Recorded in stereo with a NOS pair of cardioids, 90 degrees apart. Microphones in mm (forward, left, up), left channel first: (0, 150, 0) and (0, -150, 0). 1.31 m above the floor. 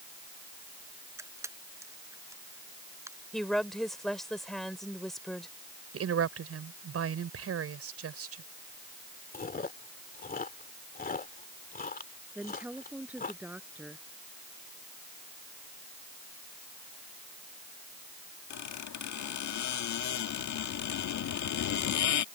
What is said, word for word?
He rubbed his fleshless hands and whispered. He interrupted him by an imperious gesture. Then telephone to the doctor.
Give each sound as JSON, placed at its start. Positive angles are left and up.
{"t": 1.2, "sound": "a camera shutter", "azimuth_deg": -10}
{"t": 3.3, "sound": "a woman speaking", "azimuth_deg": 0}
{"t": 5.9, "sound": "a woman speaking", "azimuth_deg": -50}
{"t": 9.3, "sound": "chewing", "azimuth_deg": 30}
{"t": 12.3, "sound": "a woman speaking", "azimuth_deg": -5}
{"t": 18.5, "sound": "a squeak", "azimuth_deg": 65}